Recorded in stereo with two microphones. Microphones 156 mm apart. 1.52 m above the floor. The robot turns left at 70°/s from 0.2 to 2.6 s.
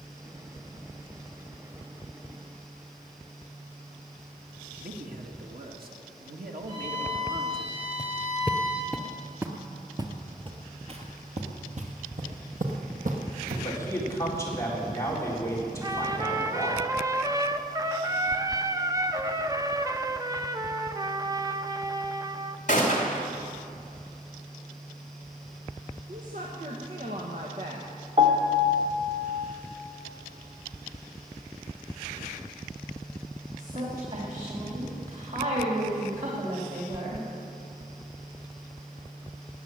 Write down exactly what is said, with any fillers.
Vicky had it the worst. We had all made up our minds. But he had come to them and now they waited to find out why. You slapped your tail on my back. Such a shame. Tired looking couple as they were.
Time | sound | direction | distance
4.8 | a man speaking | 70° right (ahead or behind) | 2.0 m
6.7 | a violin | 25° right (ahead or behind) | 6 m
8.0 | footsteps | 20° left (ahead or behind) | 1.5 m
13.6 | a man speaking | 20° left (ahead or behind) | 4 m
15.8 | a trumpet | 20° right (ahead or behind) | 0.7 m
22.7 | a gunshot | 50° left (ahead or behind) | 2.5 m
26.1 | a woman speaking | 60° right (ahead or behind) | 1.7 m
28.2 | a piano | 40° right (ahead or behind) | 1.7 m
33.6 | a woman speaking | 55° right (ahead or behind) | 3 m